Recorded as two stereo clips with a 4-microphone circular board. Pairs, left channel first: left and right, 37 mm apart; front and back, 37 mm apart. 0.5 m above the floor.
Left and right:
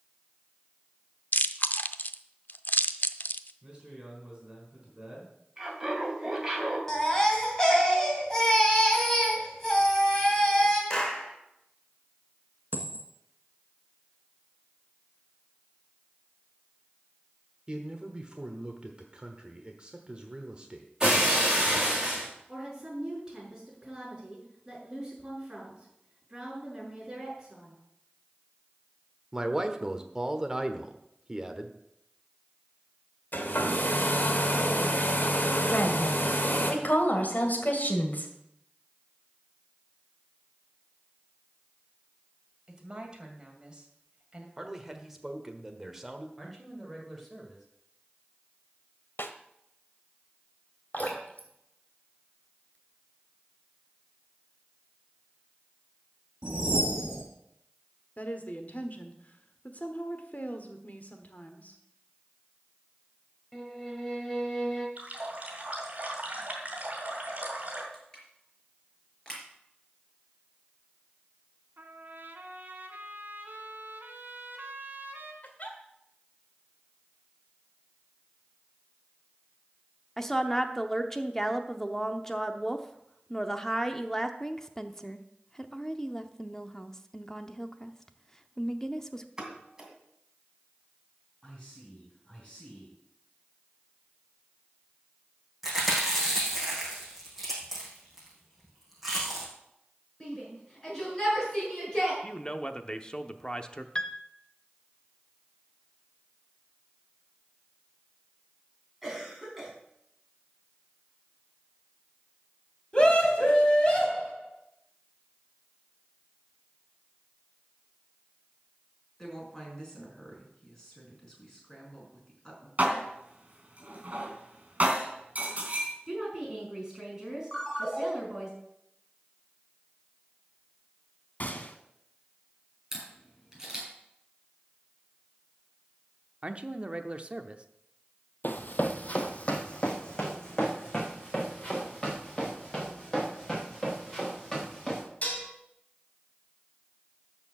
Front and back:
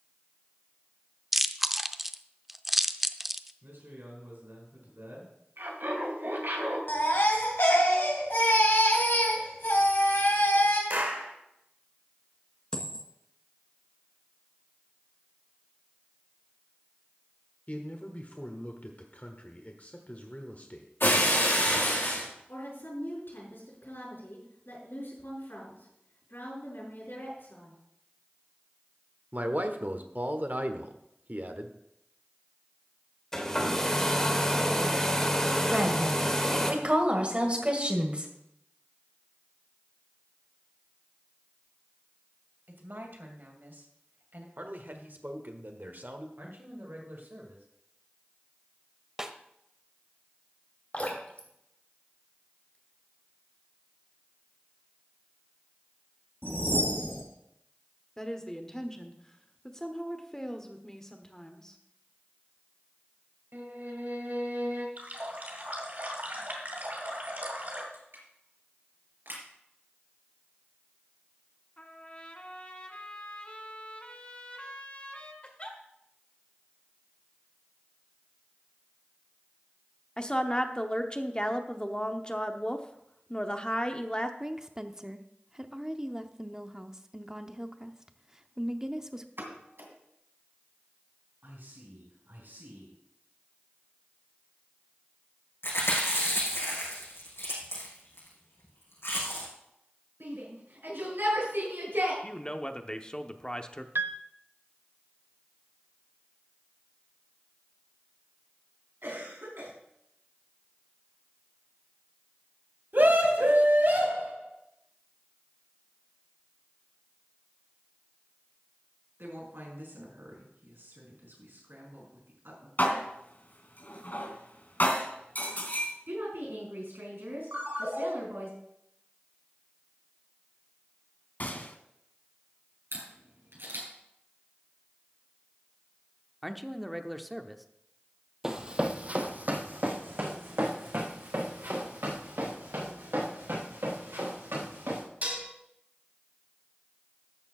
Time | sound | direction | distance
1.3 | chewing | 95° left | 0.5 m
3.6 | a man speaking | 165° right | 4.5 m
5.6 | laughter | 175° right | 3.5 m
6.9 | a baby crying | 15° left | 3 m
10.9 | a clap | 155° left | 1.5 m
12.7 | a dropped coin | 70° right | 1.5 m
17.7 | a man speaking | 35° right | 1.2 m
21.0 | breaking glass | 15° right | 4 m
22.5 | a woman speaking | 15° right | 5 m
29.3 | a man speaking | 155° right | 1.1 m
33.3 | a hair dryer | 75° left | 1.5 m
35.7 | a woman speaking | 125° left | 1.9 m
42.7 | a woman speaking | 155° right | 2.5 m
44.6 | a man speaking | 165° right | 1.4 m
46.4 | a man speaking | straight behind | 1.7 m
49.2 | a snare drum | 105° left | 0.8 m
50.9 | dripping | 45° left | 2.5 m
56.4 | a whoosh | 25° right | 3 m
58.2 | a woman speaking | 70° left | 1.4 m
63.5 | a violin | 170° left | 2 m
65.0 | a running tap | 135° right | 2.5 m
67.9 | crushing | 170° left | 4.5 m
71.8 | a trumpet | 55° right | 1.8 m
75.4 | a giggle | 50° left | 1.7 m
80.2 | a woman speaking | 20° left | 0.8 m
84.4 | a woman speaking | 140° left | 0.6 m
89.4 | a pop | 165° right | 2.5 m
91.4 | a man speaking | 155° left | 5.5 m
95.6 | chewing | straight ahead | 4.5 m
100.2 | a shout | 160° left | 6.5 m
102.2 | a man speaking | 45° left | 0.8 m
104.0 | a piano | 155° left | 0.7 m
109.0 | a cough | 175° right | 5.5 m
112.9 | a scream | 155° left | 3 m
119.2 | a woman speaking | 170° left | 5 m
122.8 | dishes clattering | 40° right | 3.5 m
126.1 | a woman speaking | 165° right | 5.5 m
127.5 | a ringtone | 170° left | 3.5 m
131.4 | a gunshot | 45° left | 1.1 m
132.9 | a camera shutter | 165° right | 6.5 m
136.4 | a man speaking | 90° right | 0.8 m
138.4 | running footsteps | 105° left | 1.1 m
145.2 | dishes clattering | 140° left | 2.5 m